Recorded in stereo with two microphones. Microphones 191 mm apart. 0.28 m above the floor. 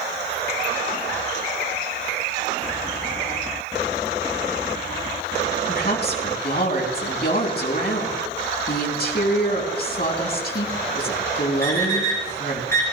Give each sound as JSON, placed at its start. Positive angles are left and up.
{"t": 5.7, "sound": "a woman speaking", "side_deg": 50, "distance_m": 3.0}
{"t": 11.6, "sound": "an alarm clock", "side_deg": 15, "distance_m": 6.5}